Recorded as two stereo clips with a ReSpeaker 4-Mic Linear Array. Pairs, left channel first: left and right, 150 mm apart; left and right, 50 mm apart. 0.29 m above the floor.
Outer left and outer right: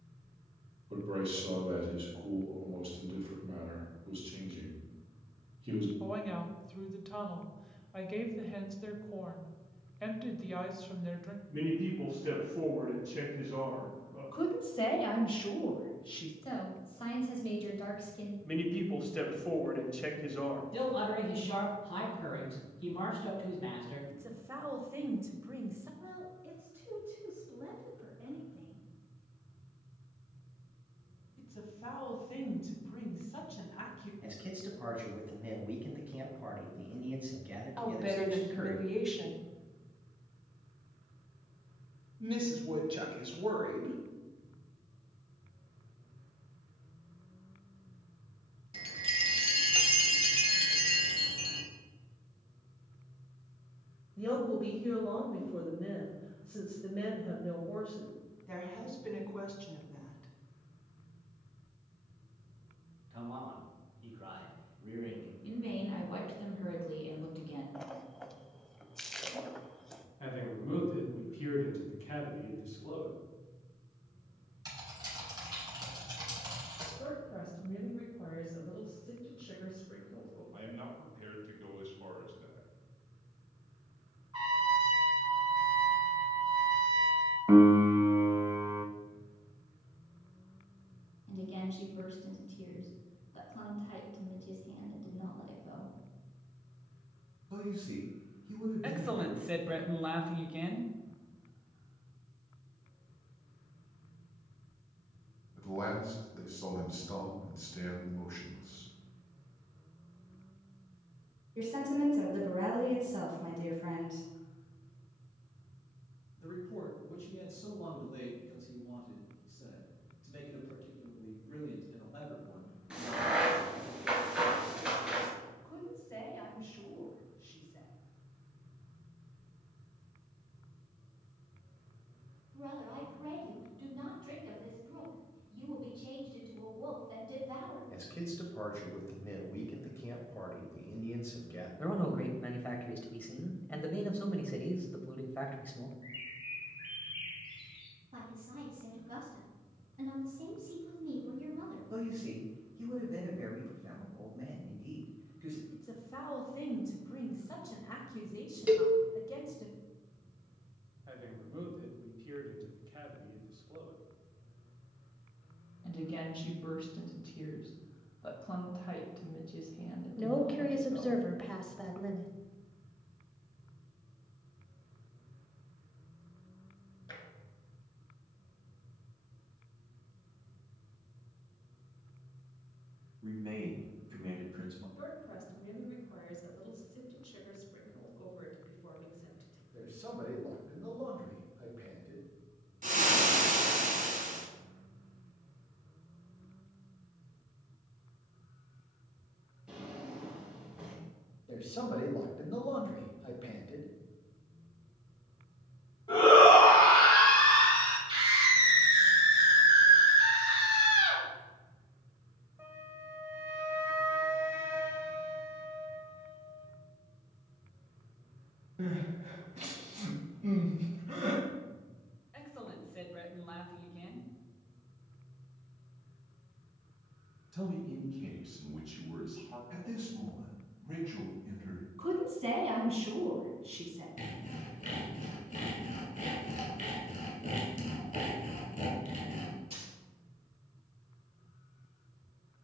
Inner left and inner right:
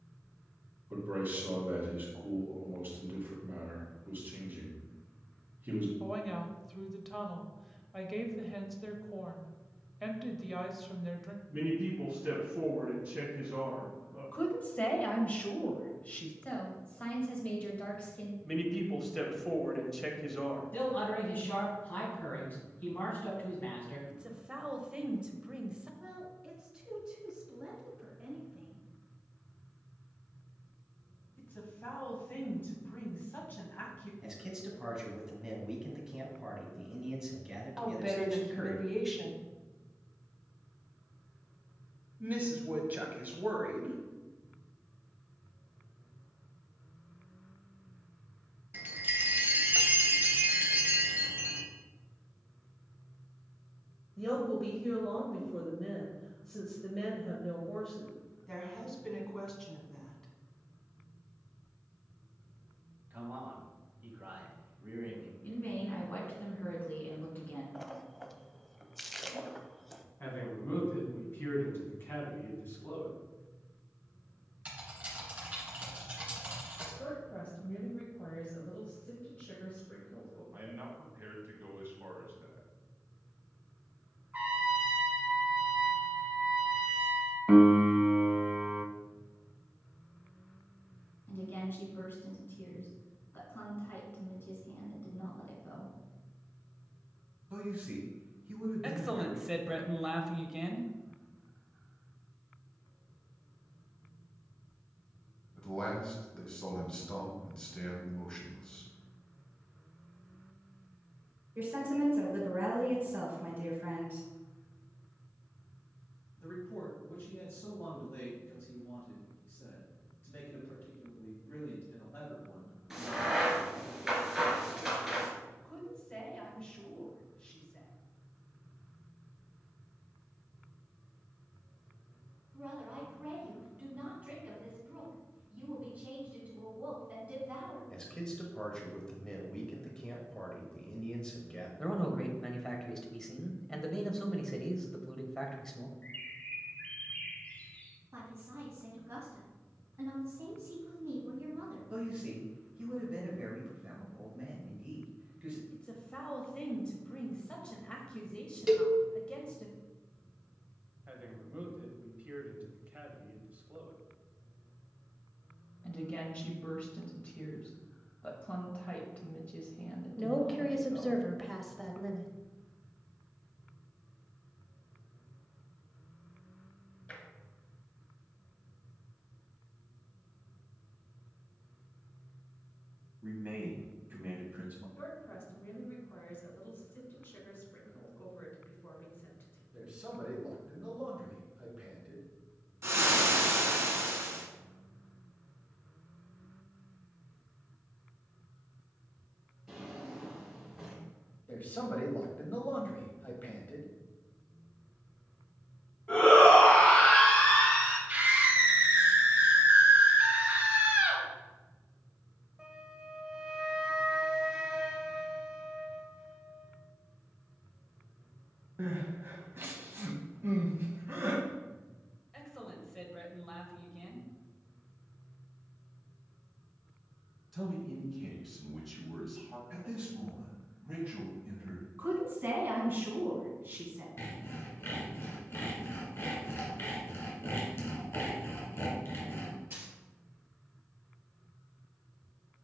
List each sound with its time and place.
0.9 s a man speaking: 40° right (ahead or behind), 2.5 m
6.0 s a woman speaking: centre (ahead or behind), 0.9 m
11.5 s a man speaking: 25° right (ahead or behind), 2.5 m
14.3 s a woman speaking: 35° left (ahead or behind), 1.0 m
16.4 s a woman speaking: 35° left (ahead or behind), 1.2 m
18.4 s a man speaking: 5° left (ahead or behind), 1.3 m
20.7 s a man speaking: 40° left (ahead or behind), 2.5 m
24.1 s a woman speaking: 20° right (ahead or behind), 0.9 m
26.0 s a woman speaking: 15° right (ahead or behind), 3 m
31.4 s a woman speaking: 40° left (ahead or behind), 1.8 m
34.2 s a man speaking: 10° right (ahead or behind), 2 m
37.8 s a woman speaking: centre (ahead or behind), 1.4 m
42.2 s a woman speaking: 35° right (ahead or behind), 1.4 m
48.7 s a chime: 40° right (ahead or behind), 0.8 m
54.2 s a woman speaking: 10° left (ahead or behind), 1.3 m
58.5 s a woman speaking: 10° left (ahead or behind), 2 m
63.1 s a man speaking: 45° right (ahead or behind), 1.5 m
65.4 s a woman speaking: 40° left (ahead or behind), 2.5 m
67.7 s a splash: centre (ahead or behind), 0.6 m
70.2 s a man speaking: 50° left (ahead or behind), 2.5 m
74.7 s typing on a keyboard: 30° right (ahead or behind), 2.5 m
77.0 s a woman speaking: 35° left (ahead or behind), 1.5 m
80.5 s a man speaking: 50° right (ahead or behind), 1.5 m
84.3 s a trumpet: 35° right (ahead or behind), 3 m
87.5 s a piano: 20° right (ahead or behind), 0.7 m
91.3 s a woman speaking: 50° left (ahead or behind), 2.5 m
97.5 s a man speaking: 30° right (ahead or behind), 1.8 m
98.8 s a man speaking: 10° right (ahead or behind), 0.9 m
105.6 s a man speaking: 20° left (ahead or behind), 1.3 m
111.5 s a woman speaking: 45° right (ahead or behind), 2.5 m
116.4 s a man speaking: 50° left (ahead or behind), 1.5 m
122.9 s a crack: 5° right (ahead or behind), 2.5 m
125.6 s a woman speaking: 25° left (ahead or behind), 1.8 m
132.5 s a woman speaking: 35° right (ahead or behind), 3 m
137.9 s a man speaking: 15° left (ahead or behind), 1.0 m
141.8 s a man speaking: 10° left (ahead or behind), 1.1 m
146.0 s a bird: 35° left (ahead or behind), 1.0 m
148.1 s a woman speaking: 55° right (ahead or behind), 1.8 m
151.9 s a man speaking: 25° right (ahead or behind), 1.4 m
155.7 s a woman speaking: 20° left (ahead or behind), 1.1 m
158.7 s a cowbell: 10° right (ahead or behind), 0.9 m
161.1 s a man speaking: 30° right (ahead or behind), 1.1 m
165.8 s a woman speaking: 30° left (ahead or behind), 1.1 m
170.2 s a woman speaking: 5° left (ahead or behind), 1.0 m
177.1 s tapping: 30° left (ahead or behind), 1.2 m
183.2 s a man speaking: 35° right (ahead or behind), 2 m
185.0 s a woman speaking: 50° left (ahead or behind), 1.9 m
189.7 s a man speaking: 20° right (ahead or behind), 2.5 m
192.8 s frying: 60° right (ahead or behind), 1.0 m
199.7 s a drawer: 5° right (ahead or behind), 3 m
201.5 s a man speaking: 40° left (ahead or behind), 1.3 m
206.1 s a shout: 30° left (ahead or behind), 2.5 m
208.1 s a scream: 40° right (ahead or behind), 1.8 m
212.6 s a flute: 15° right (ahead or behind), 1.2 m
218.8 s crying: 50° right (ahead or behind), 1.2 m
222.3 s a man speaking: 10° left (ahead or behind), 1.4 m
227.5 s a man speaking: centre (ahead or behind), 3 m
229.7 s a man speaking: 25° right (ahead or behind), 2.5 m
232.0 s a woman speaking: 45° right (ahead or behind), 1.9 m
234.2 s sawing: 55° left (ahead or behind), 2.0 m
239.7 s a dropped coin: 40° right (ahead or behind), 2.5 m